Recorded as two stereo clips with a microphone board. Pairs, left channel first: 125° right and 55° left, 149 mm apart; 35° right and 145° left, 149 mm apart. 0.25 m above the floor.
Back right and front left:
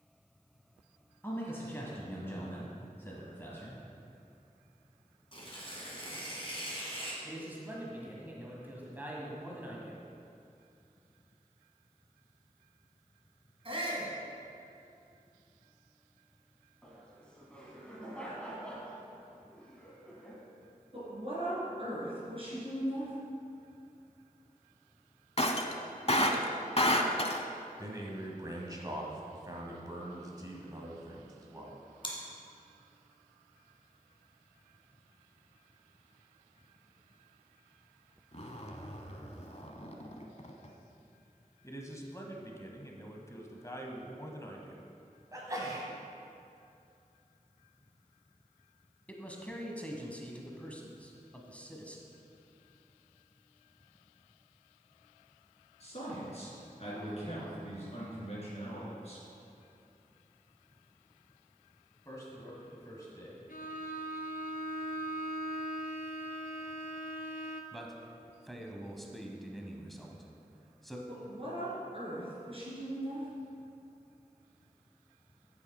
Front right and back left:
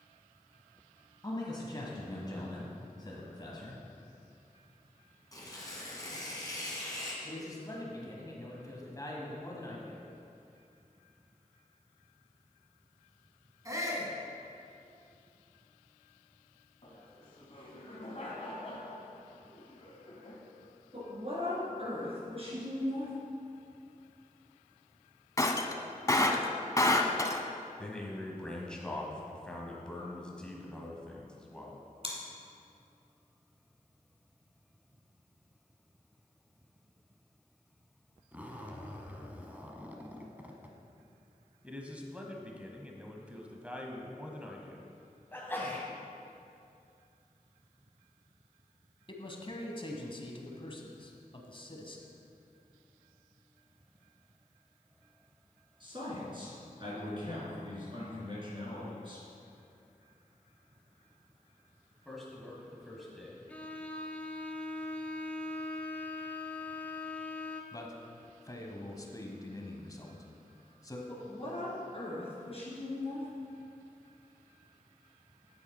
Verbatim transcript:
I'll make a suggestion, young gentleman, said the professor. It is a splendid beginning, and no one feels the value of it more than I do. But what on earth was she doing there? Then Avery branched off and found that Byrne was deep in other things as well. It is a splendid beginning, and no one feels the value of it more than I do. It must carry its agency to the persons of the citizen. Science had to account for these unconventionalities. First to work the first day. But failure will speed in any result. So, what on earth was she doing there?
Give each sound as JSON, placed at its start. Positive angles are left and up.
{"t": 1.2, "sound": "a man speaking", "azimuth_deg": -65, "distance_m": 1.3}
{"t": 5.3, "sound": "tearing paper", "azimuth_deg": -90, "distance_m": 2.0}
{"t": 7.2, "sound": "a man speaking", "azimuth_deg": -5, "distance_m": 1.6}
{"t": 13.7, "sound": "a shout", "azimuth_deg": 85, "distance_m": 1.9}
{"t": 16.8, "sound": "laughter", "azimuth_deg": -45, "distance_m": 1.4}
{"t": 20.9, "sound": "a woman speaking", "azimuth_deg": 100, "distance_m": 3.5}
{"t": 25.4, "sound": "breaking glass", "azimuth_deg": -95, "distance_m": 0.6}
{"t": 27.8, "sound": "a man speaking", "azimuth_deg": 40, "distance_m": 1.3}
{"t": 32.0, "sound": "chewing", "azimuth_deg": -175, "distance_m": 1.6}
{"t": 38.3, "sound": "a zipper", "azimuth_deg": -140, "distance_m": 0.8}
{"t": 41.6, "sound": "a man speaking", "azimuth_deg": -145, "distance_m": 0.9}
{"t": 45.3, "sound": "a sneeze", "azimuth_deg": 25, "distance_m": 1.8}
{"t": 49.1, "sound": "a man speaking", "azimuth_deg": -50, "distance_m": 1.1}
{"t": 55.8, "sound": "a man speaking", "azimuth_deg": -165, "distance_m": 3.0}
{"t": 62.0, "sound": "a man speaking", "azimuth_deg": -125, "distance_m": 1.4}
{"t": 63.5, "sound": "a violin", "azimuth_deg": -115, "distance_m": 0.7}
{"t": 67.7, "sound": "a man speaking", "azimuth_deg": -35, "distance_m": 1.0}
{"t": 71.1, "sound": "a woman speaking", "azimuth_deg": 10, "distance_m": 3.0}